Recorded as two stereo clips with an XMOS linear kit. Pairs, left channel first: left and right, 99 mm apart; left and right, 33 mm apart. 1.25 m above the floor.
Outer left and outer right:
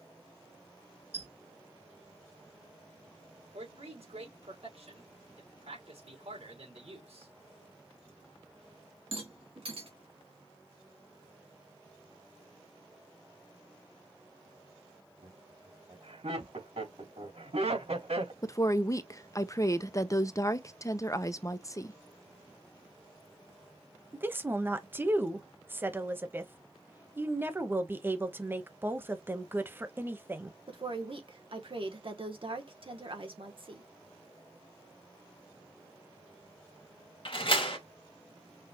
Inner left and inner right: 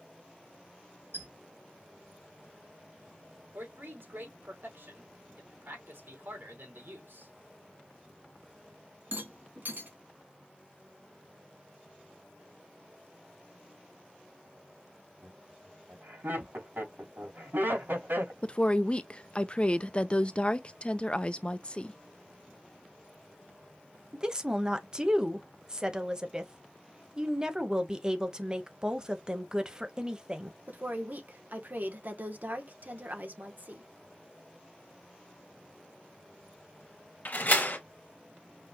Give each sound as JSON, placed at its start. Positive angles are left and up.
{"t": 1.1, "sound": "a squeak", "side_deg": -80, "distance_m": 3.0}
{"t": 3.5, "sound": "a man speaking", "side_deg": -80, "distance_m": 3.0}
{"t": 9.1, "sound": "a rattle", "side_deg": -65, "distance_m": 2.0}
{"t": 15.2, "sound": "laughter", "side_deg": -85, "distance_m": 3.0}
{"t": 18.4, "sound": "a woman speaking", "side_deg": 30, "distance_m": 0.6}
{"t": 24.1, "sound": "a woman speaking", "side_deg": -20, "distance_m": 0.9}
{"t": 30.7, "sound": "a woman speaking", "side_deg": -55, "distance_m": 1.2}
{"t": 37.2, "sound": "a door slam", "side_deg": 55, "distance_m": 1.2}